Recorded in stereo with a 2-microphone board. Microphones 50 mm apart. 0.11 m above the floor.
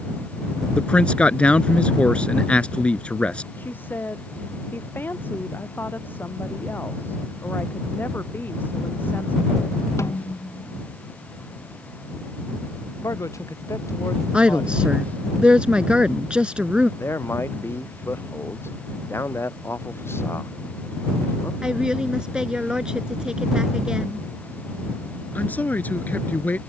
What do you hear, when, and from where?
0.8 s a man speaking: 20° left (ahead or behind)
3.6 s a woman speaking: 40° left (ahead or behind)
10.0 s a snare drum: 65° left (ahead or behind)
13.0 s a man speaking: 70° left (ahead or behind)
14.3 s a woman speaking: 20° right (ahead or behind)
17.0 s a man speaking: 50° left (ahead or behind)
21.6 s a woman speaking: 15° right (ahead or behind)
25.4 s a man speaking: 35° left (ahead or behind)